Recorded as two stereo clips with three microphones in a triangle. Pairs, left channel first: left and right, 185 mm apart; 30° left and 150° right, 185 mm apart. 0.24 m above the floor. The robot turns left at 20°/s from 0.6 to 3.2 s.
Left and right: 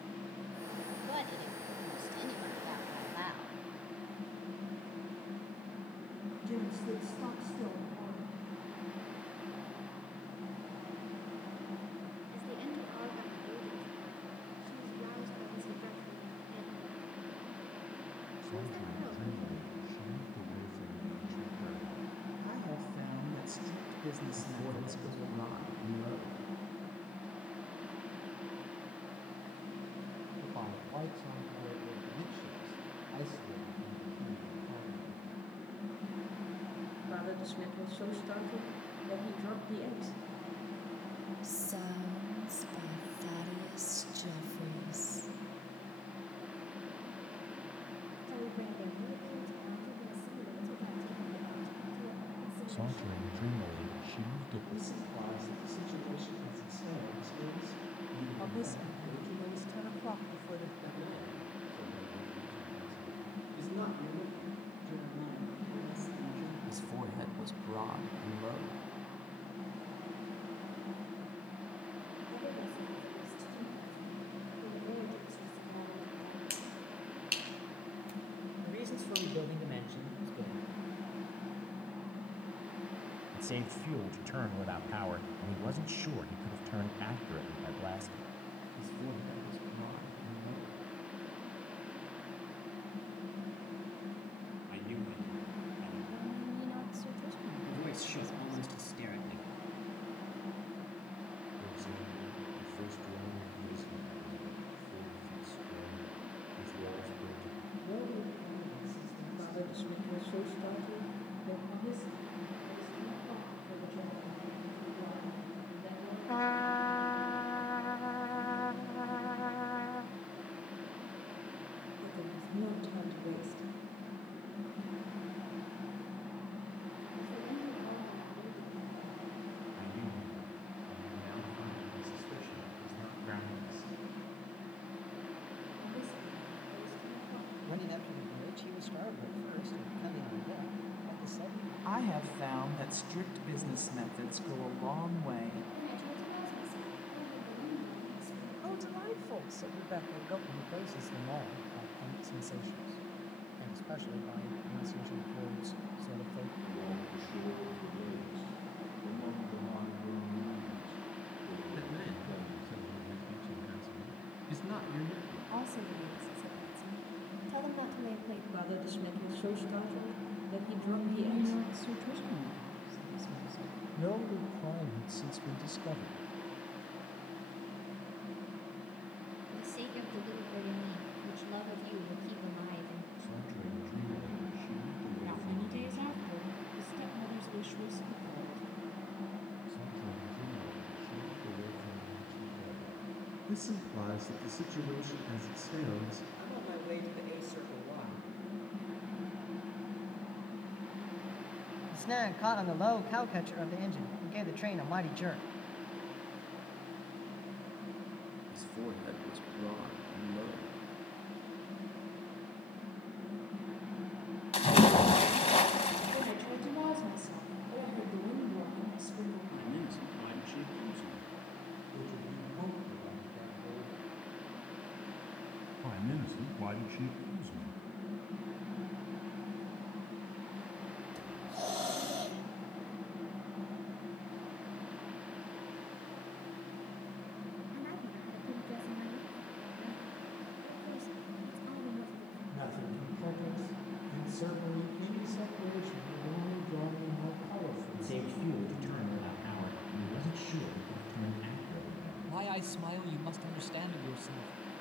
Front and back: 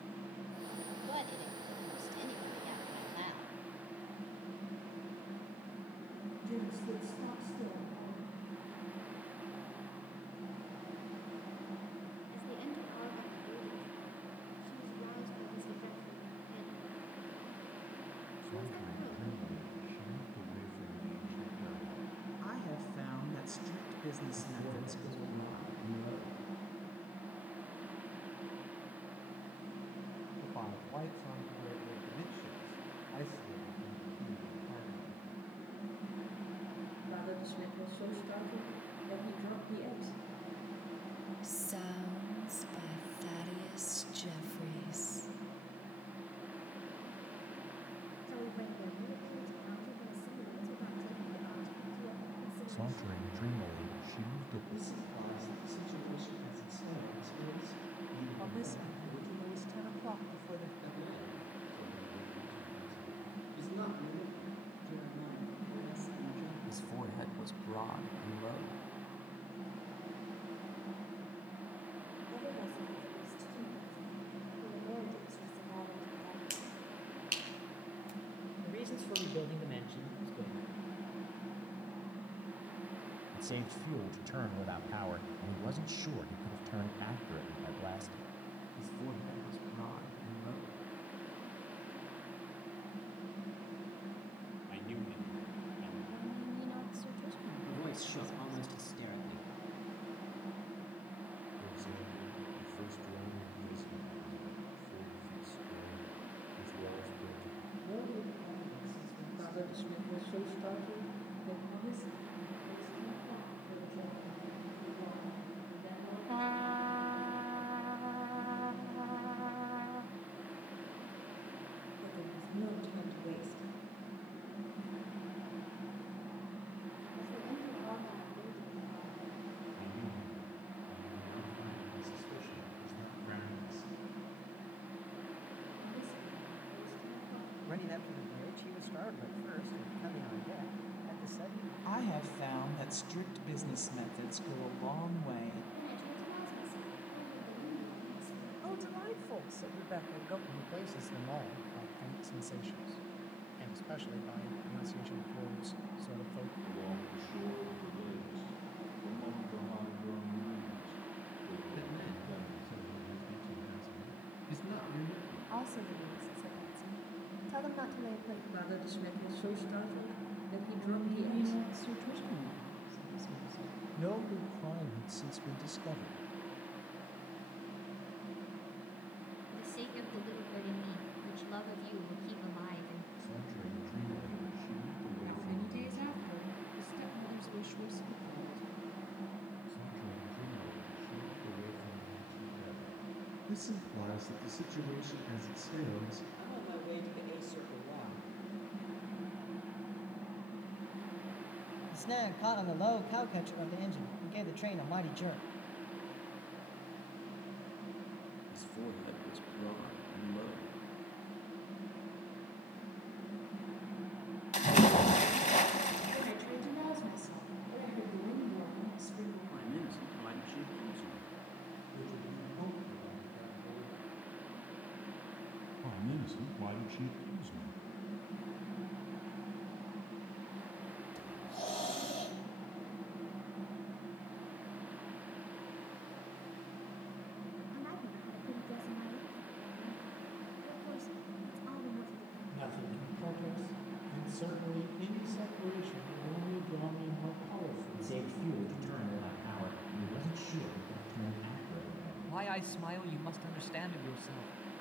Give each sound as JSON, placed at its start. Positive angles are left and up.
{"t": 1.1, "sound": "a woman speaking", "azimuth_deg": -120, "distance_m": 1.6}
{"t": 6.5, "sound": "a woman speaking", "azimuth_deg": -175, "distance_m": 2.5}
{"t": 12.3, "sound": "a woman speaking", "azimuth_deg": -30, "distance_m": 3.5}
{"t": 18.4, "sound": "a man speaking", "azimuth_deg": 140, "distance_m": 1.4}
{"t": 22.4, "sound": "a woman speaking", "azimuth_deg": -55, "distance_m": 2.5}
{"t": 24.4, "sound": "a man speaking", "azimuth_deg": -160, "distance_m": 2.5}
{"t": 30.4, "sound": "a man speaking", "azimuth_deg": -45, "distance_m": 1.7}
{"t": 37.1, "sound": "a woman speaking", "azimuth_deg": 180, "distance_m": 4.0}
{"t": 41.4, "sound": "a woman speaking", "azimuth_deg": -65, "distance_m": 1.1}
{"t": 48.3, "sound": "a woman speaking", "azimuth_deg": -40, "distance_m": 3.5}
{"t": 52.7, "sound": "a man speaking", "azimuth_deg": -100, "distance_m": 1.1}
{"t": 54.7, "sound": "a man speaking", "azimuth_deg": -145, "distance_m": 8.5}
{"t": 58.4, "sound": "a woman speaking", "azimuth_deg": 155, "distance_m": 1.2}
{"t": 60.8, "sound": "a man speaking", "azimuth_deg": -140, "distance_m": 8.5}
{"t": 64.8, "sound": "a woman speaking", "azimuth_deg": -120, "distance_m": 5.0}
{"t": 66.7, "sound": "a man speaking", "azimuth_deg": -30, "distance_m": 1.3}
{"t": 72.3, "sound": "a woman speaking", "azimuth_deg": 135, "distance_m": 8.5}
{"t": 76.5, "sound": "a finger snap", "azimuth_deg": -115, "distance_m": 3.0}
{"t": 78.6, "sound": "a man speaking", "azimuth_deg": -65, "distance_m": 4.5}
{"t": 83.3, "sound": "a man speaking", "azimuth_deg": -140, "distance_m": 0.9}
{"t": 88.8, "sound": "a man speaking", "azimuth_deg": -60, "distance_m": 2.0}
{"t": 94.7, "sound": "a man speaking", "azimuth_deg": -65, "distance_m": 4.0}
{"t": 96.1, "sound": "a woman speaking", "azimuth_deg": -130, "distance_m": 1.0}
{"t": 97.7, "sound": "a man speaking", "azimuth_deg": 95, "distance_m": 1.9}
{"t": 101.6, "sound": "a man speaking", "azimuth_deg": -120, "distance_m": 4.5}
{"t": 107.8, "sound": "a man speaking", "azimuth_deg": 150, "distance_m": 7.0}
{"t": 109.4, "sound": "a woman speaking", "azimuth_deg": 145, "distance_m": 3.5}
{"t": 111.7, "sound": "a woman speaking", "azimuth_deg": -175, "distance_m": 6.5}
{"t": 116.3, "sound": "a trumpet", "azimuth_deg": 160, "distance_m": 0.6}
{"t": 122.0, "sound": "a woman speaking", "azimuth_deg": -105, "distance_m": 7.5}
{"t": 127.2, "sound": "a woman speaking", "azimuth_deg": 140, "distance_m": 7.0}
{"t": 129.8, "sound": "a man speaking", "azimuth_deg": -170, "distance_m": 9.5}
{"t": 135.8, "sound": "a woman speaking", "azimuth_deg": -120, "distance_m": 5.5}
{"t": 137.7, "sound": "a man speaking", "azimuth_deg": -80, "distance_m": 1.1}
{"t": 141.8, "sound": "a woman speaking", "azimuth_deg": -15, "distance_m": 1.5}
{"t": 145.7, "sound": "a woman speaking", "azimuth_deg": -125, "distance_m": 7.5}
{"t": 148.6, "sound": "a woman speaking", "azimuth_deg": -105, "distance_m": 0.9}
{"t": 150.5, "sound": "a man speaking", "azimuth_deg": -60, "distance_m": 1.3}
{"t": 156.6, "sound": "a man speaking", "azimuth_deg": 155, "distance_m": 8.5}
{"t": 161.8, "sound": "a man speaking", "azimuth_deg": -5, "distance_m": 2.5}
{"t": 165.5, "sound": "a woman speaking", "azimuth_deg": -95, "distance_m": 1.5}
{"t": 168.5, "sound": "a woman speaking", "azimuth_deg": -140, "distance_m": 2.5}
{"t": 170.8, "sound": "a woman speaking", "azimuth_deg": -95, "distance_m": 5.5}
{"t": 174.0, "sound": "a man speaking", "azimuth_deg": 125, "distance_m": 1.1}
{"t": 179.5, "sound": "a woman speaking", "azimuth_deg": -50, "distance_m": 2.5}
{"t": 183.2, "sound": "a man speaking", "azimuth_deg": 135, "distance_m": 4.5}
{"t": 185.2, "sound": "a woman speaking", "azimuth_deg": -135, "distance_m": 2.0}
{"t": 189.7, "sound": "a man speaking", "azimuth_deg": -150, "distance_m": 5.5}
{"t": 193.5, "sound": "a man speaking", "azimuth_deg": -165, "distance_m": 3.0}
{"t": 196.4, "sound": "a man speaking", "azimuth_deg": -90, "distance_m": 6.0}
{"t": 201.9, "sound": "a man speaking", "azimuth_deg": 10, "distance_m": 1.2}
{"t": 208.5, "sound": "a man speaking", "azimuth_deg": -25, "distance_m": 2.5}
{"t": 214.5, "sound": "a splash", "azimuth_deg": 50, "distance_m": 1.1}
{"t": 216.1, "sound": "a woman speaking", "azimuth_deg": -155, "distance_m": 6.5}
{"t": 219.5, "sound": "a man speaking", "azimuth_deg": 130, "distance_m": 3.0}
{"t": 221.9, "sound": "a woman speaking", "azimuth_deg": -150, "distance_m": 8.5}
{"t": 225.8, "sound": "a man speaking", "azimuth_deg": -160, "distance_m": 1.5}
{"t": 231.2, "sound": "a hiss", "azimuth_deg": -30, "distance_m": 4.0}
{"t": 237.7, "sound": "a woman speaking", "azimuth_deg": -75, "distance_m": 3.0}
{"t": 242.5, "sound": "a man speaking", "azimuth_deg": 160, "distance_m": 7.5}
{"t": 247.9, "sound": "a man speaking", "azimuth_deg": 145, "distance_m": 3.0}
{"t": 252.3, "sound": "a man speaking", "azimuth_deg": -50, "distance_m": 1.3}